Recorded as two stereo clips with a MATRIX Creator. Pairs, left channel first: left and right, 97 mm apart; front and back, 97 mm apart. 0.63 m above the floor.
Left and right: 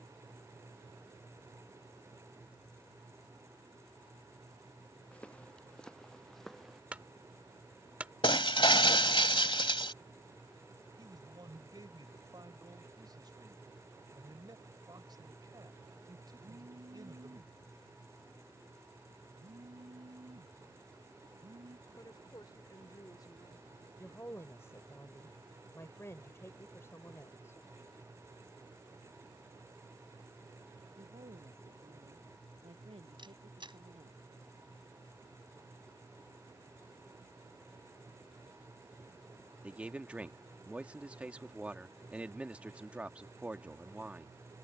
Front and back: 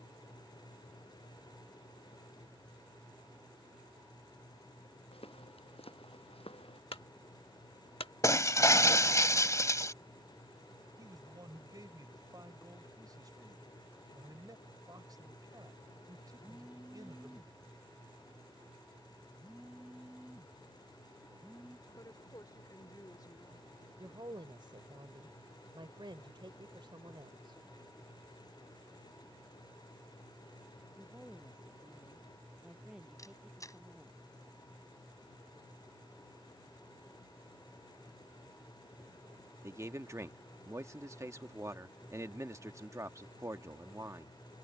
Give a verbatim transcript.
Your Holiness, said Gandhi, my friend, you take me for someone else. Your Holiness, said Gandhi, my friend, you take me for someone else. They gave him drink, moistened his face with water, and administered some drops of cordial and wine.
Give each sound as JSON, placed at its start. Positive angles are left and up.
{"t": 5.1, "sound": "footsteps", "azimuth_deg": 15}
{"t": 6.9, "sound": "a clunk", "azimuth_deg": -15}
{"t": 8.2, "sound": "breaking glass", "azimuth_deg": 60}
{"t": 11.0, "sound": "a man speaking", "azimuth_deg": -135}
{"t": 16.4, "sound": "a phone buzzing", "azimuth_deg": -100}
{"t": 21.9, "sound": "a woman speaking", "azimuth_deg": 45}
{"t": 24.0, "sound": "a woman speaking", "azimuth_deg": 150}
{"t": 31.0, "sound": "a woman speaking", "azimuth_deg": -100}
{"t": 33.2, "sound": "a camera shutter", "azimuth_deg": -55}
{"t": 39.6, "sound": "a man speaking", "azimuth_deg": -155}